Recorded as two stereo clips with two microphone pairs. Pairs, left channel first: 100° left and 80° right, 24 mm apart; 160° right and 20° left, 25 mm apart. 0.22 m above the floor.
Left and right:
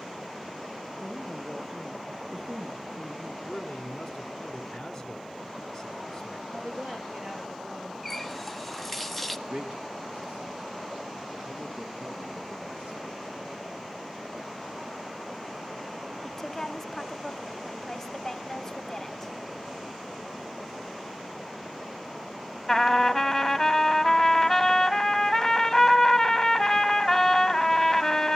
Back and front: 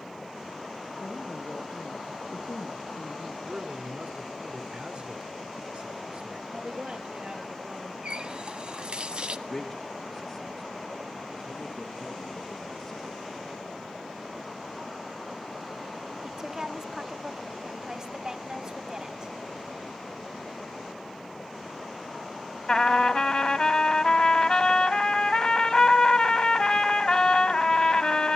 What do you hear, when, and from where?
1.0 s a woman speaking: 145° right, 6 m
3.5 s a man speaking: 30° left, 2 m
6.5 s a woman speaking: 15° right, 4.5 m
8.0 s a running tap: 15° left, 0.8 m
9.5 s a man speaking: 75° right, 4 m
16.2 s a woman speaking: 40° left, 1.3 m
22.7 s a trumpet: 170° left, 1.2 m